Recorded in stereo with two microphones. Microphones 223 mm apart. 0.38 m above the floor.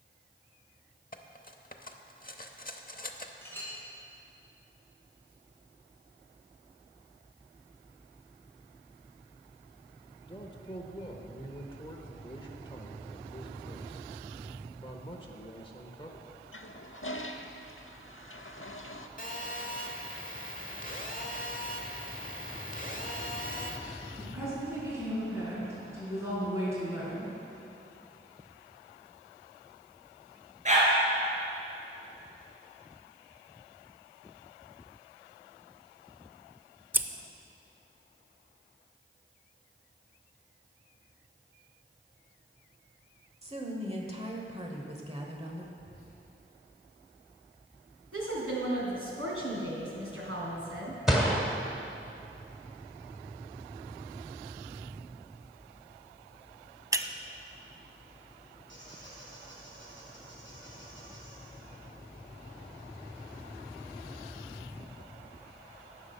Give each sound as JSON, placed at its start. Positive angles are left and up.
{"t": 1.1, "sound": "cutlery clinking", "side_deg": 40, "distance_m": 0.7}
{"t": 3.4, "sound": "a clink", "side_deg": 10, "distance_m": 3.0}
{"t": 10.3, "sound": "a man speaking", "side_deg": 25, "distance_m": 1.0}
{"t": 16.5, "sound": "a toilet flushing", "side_deg": 65, "distance_m": 0.7}
{"t": 19.2, "sound": "a phone buzzing", "side_deg": 40, "distance_m": 1.1}
{"t": 24.2, "sound": "a woman speaking", "side_deg": -10, "distance_m": 4.5}
{"t": 30.6, "sound": "a dog barking", "side_deg": -35, "distance_m": 3.0}
{"t": 36.9, "sound": "scissors", "side_deg": -10, "distance_m": 0.5}
{"t": 43.4, "sound": "a woman speaking", "side_deg": -25, "distance_m": 1.2}
{"t": 45.8, "sound": "whispering", "side_deg": -15, "distance_m": 3.0}
{"t": 48.1, "sound": "a woman speaking", "side_deg": -75, "distance_m": 3.0}
{"t": 51.1, "sound": "a gunshot", "side_deg": 0, "distance_m": 1.9}
{"t": 56.9, "sound": "breaking glass", "side_deg": -15, "distance_m": 0.6}
{"t": 58.7, "sound": "a squeak", "side_deg": -60, "distance_m": 3.0}